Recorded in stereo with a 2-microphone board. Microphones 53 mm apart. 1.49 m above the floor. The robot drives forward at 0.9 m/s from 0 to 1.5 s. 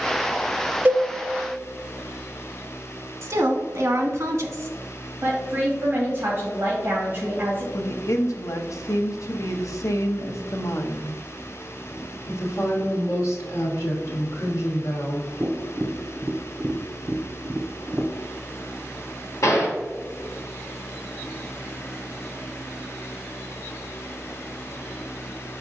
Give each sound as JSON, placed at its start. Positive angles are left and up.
{"t": 0.8, "sound": "a cowbell", "side_deg": -35, "distance_m": 0.5}
{"t": 3.2, "sound": "a woman speaking", "side_deg": -60, "distance_m": 1.2}
{"t": 5.2, "sound": "a woman speaking", "side_deg": -45, "distance_m": 1.5}
{"t": 7.7, "sound": "a woman speaking", "side_deg": 80, "distance_m": 0.7}
{"t": 12.3, "sound": "a woman speaking", "side_deg": 70, "distance_m": 1.5}
{"t": 15.4, "sound": "tapping", "side_deg": -35, "distance_m": 0.6}
{"t": 19.4, "sound": "a gunshot", "side_deg": 75, "distance_m": 1.5}